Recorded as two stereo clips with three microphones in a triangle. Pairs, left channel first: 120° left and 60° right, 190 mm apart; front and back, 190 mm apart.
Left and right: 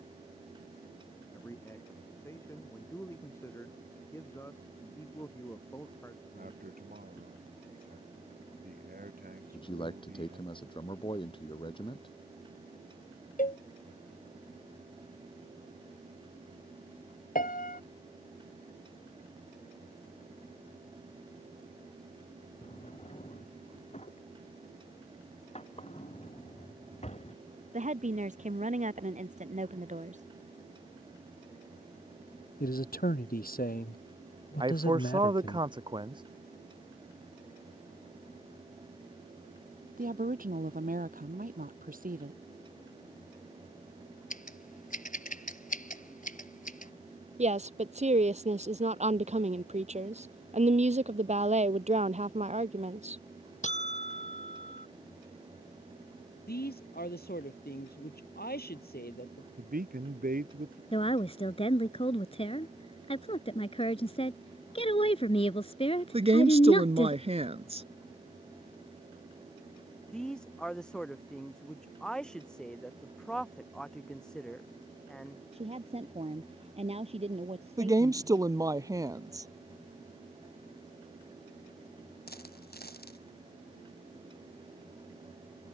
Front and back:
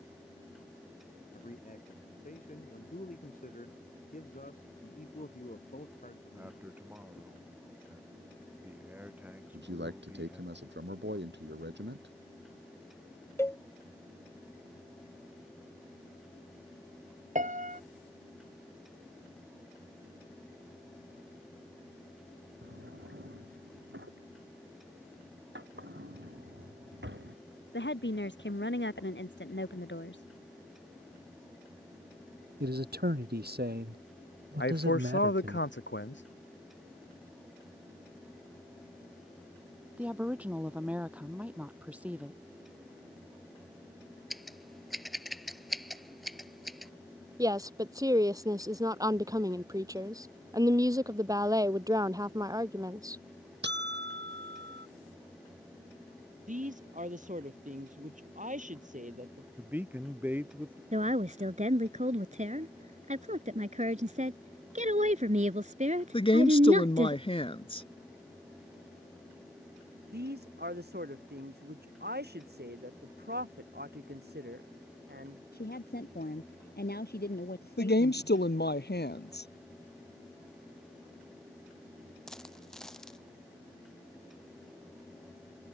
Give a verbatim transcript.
Every activation, when duly considered, gives us an equal view of both parts of the After tomorrow, the air tanks. Would you like to take him as a drummer boy into your regiment? The head bee nurse came running up in an instant and opened the doors. It is eternity saying, what I does foresaw it matter the consequence. The Aboriginal of America might not perceive it. Yes, but seriousness is not unbecoming in preachers, and the music of the ballet would drown half my arguments. These are the sort of things which I should say that the, the beacon bathed with... Though I was still deadly cold with terror, I plucked at my courage and said, "Get away from me, evil spirit. The game's still in my hands." These are the sort of things which I should say that the prophet ought to consider, and... She had sent for him, and now she didn't know what to say. The game's still in my hands.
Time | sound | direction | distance
1.3 | a man speaking | 45° left | ?
6.3 | a man speaking | 100° right | ?
9.5 | a man speaking | straight behind | ?
13.4 | a cowbell | 75° left | ?
17.4 | a piano | 145° left | ?
22.6 | a drawer | 175° left | ?
27.7 | a woman speaking | 10° right | ?
32.6 | a man speaking | 155° left | ?
34.6 | a man speaking | 5° left | ?
40.0 | a woman speaking | 100° right | ?
44.3 | scissors | 90° left | ?
47.4 | a woman speaking | 110° right | ?
53.6 | a buzzer | 170° left | ?
56.5 | a man speaking | 140° left | ?
59.6 | a man speaking | 100° right | ?
60.9 | a woman speaking | 160° left | ?
66.1 | a woman speaking | 35° right | ?
70.1 | a man speaking | 155° right | ?
75.5 | a woman speaking | 10° right | ?
77.8 | a woman speaking | 10° left | ?
82.3 | a dropped coin | 85° left | ?